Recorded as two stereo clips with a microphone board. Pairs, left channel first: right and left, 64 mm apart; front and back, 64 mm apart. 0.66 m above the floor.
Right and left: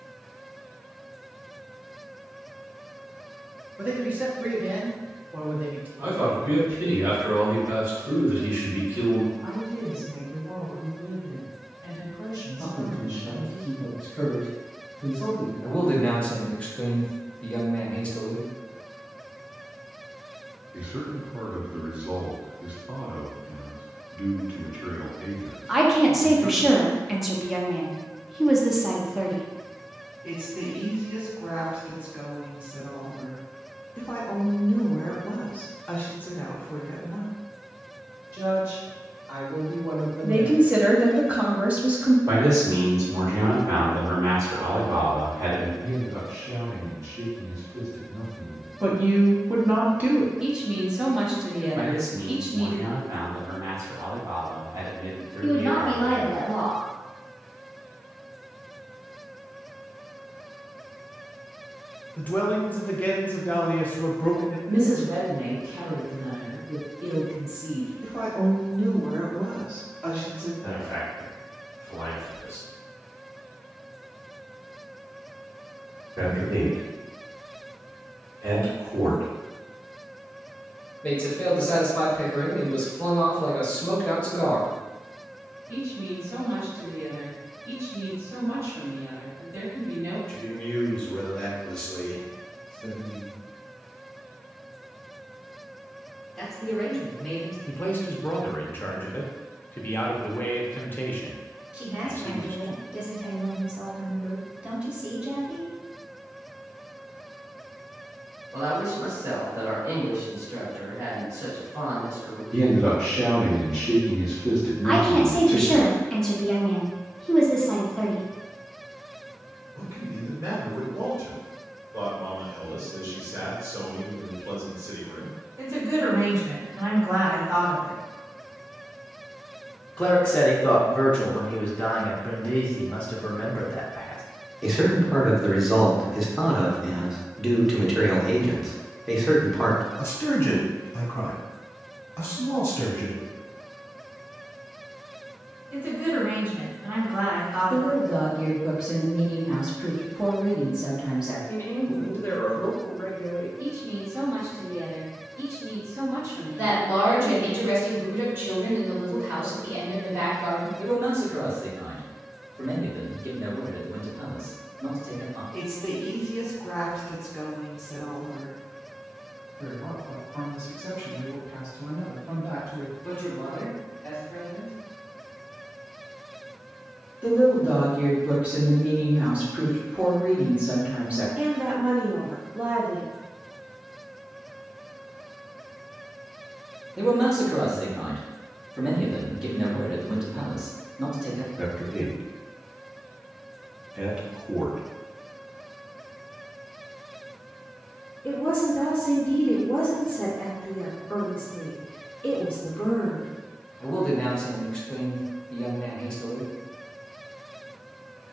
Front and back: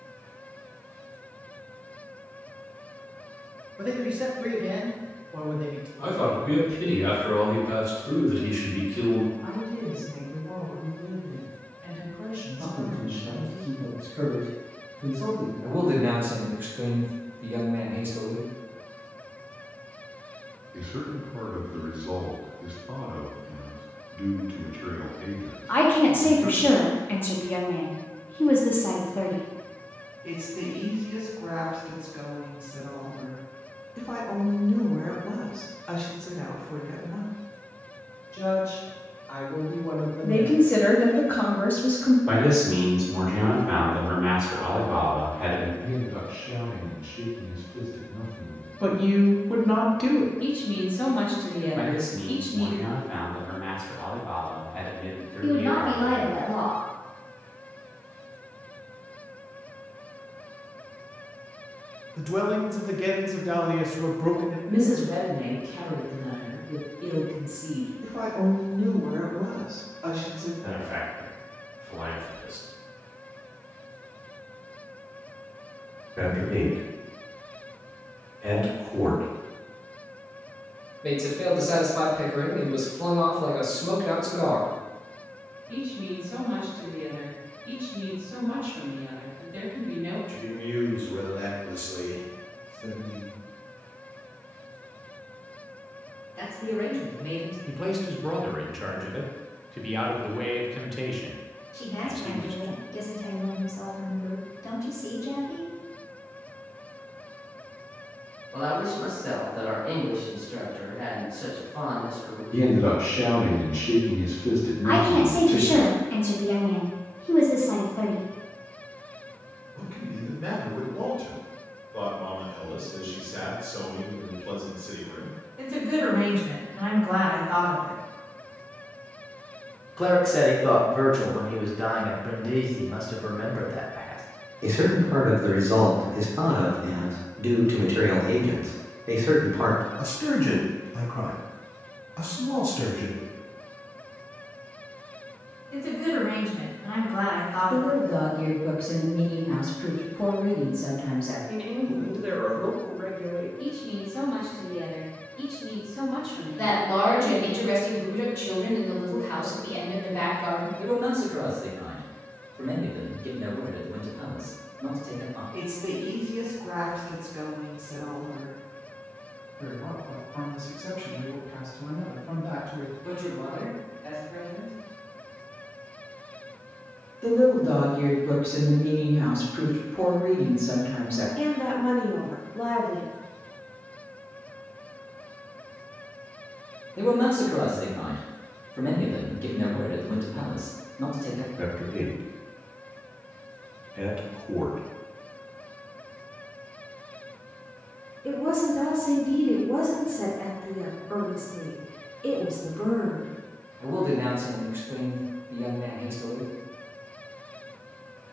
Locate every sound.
3.8 s a man speaking: 125° left, 0.6 m
6.0 s a man speaking: 45° left, 1.5 m
9.4 s a woman speaking: 110° left, 2.0 m
12.6 s a man speaking: straight behind, 1.2 m
15.6 s a man speaking: 150° right, 0.7 m
20.7 s a man speaking: 135° left, 0.6 m
25.7 s a woman speaking: 5° left, 0.5 m
30.2 s a woman speaking: 135° left, 0.8 m
34.0 s a woman speaking: 70° right, 0.6 m
38.3 s a woman speaking: 45° left, 1.2 m
40.2 s a woman speaking: 45° left, 0.6 m
42.3 s a man speaking: 95° left, 1.8 m
45.8 s a man speaking: 115° left, 1.9 m
48.8 s a woman speaking: 85° left, 0.6 m
50.4 s a woman speaking: 25° left, 0.6 m
51.8 s a man speaking: 75° left, 1.0 m
55.4 s a woman speaking: 10° right, 1.2 m
62.2 s a man speaking: 85° right, 0.5 m
64.7 s a woman speaking: 100° left, 0.9 m
68.0 s a woman speaking: 160° left, 0.9 m
70.6 s a man speaking: 115° left, 1.7 m
76.2 s a man speaking: 100° left, 1.7 m
81.0 s a man speaking: 65° right, 1.0 m
85.7 s a woman speaking: 125° left, 1.5 m
90.3 s a man speaking: 25° right, 1.0 m
96.4 s a man speaking: 5° right, 1.1 m
97.7 s a man speaking: 90° right, 0.5 m
101.7 s a woman speaking: 20° left, 1.1 m
108.5 s a woman speaking: 75° left, 1.8 m
112.5 s a man speaking: 15° left, 0.7 m
114.8 s a woman speaking: 15° right, 0.5 m
119.7 s a man speaking: 60° left, 1.6 m
125.6 s a woman speaking: 110° left, 1.9 m
130.0 s a man speaking: 60° right, 0.6 m
134.6 s a man speaking: 175° left, 0.7 m
140.0 s a man speaking: 45° right, 1.1 m
145.7 s a woman speaking: 30° left, 1.4 m
147.7 s a woman speaking: 30° left, 0.7 m
151.5 s a woman speaking: 110° right, 0.6 m
153.6 s a woman speaking: 85° left, 1.4 m
156.6 s a woman speaking: 50° left, 1.6 m
160.8 s a man speaking: 135° left, 1.0 m
165.5 s a woman speaking: 175° right, 0.7 m
169.6 s a man speaking: 70° left, 1.9 m
173.0 s a man speaking: 55° right, 1.0 m
177.2 s a woman speaking: 40° left, 1.3 m
181.4 s a woman speaking: 45° left, 0.5 m
187.0 s a man speaking: 15° left, 0.8 m
191.6 s a man speaking: 135° left, 0.5 m
198.2 s a woman speaking: 75° right, 1.2 m
203.8 s a man speaking: 160° right, 0.7 m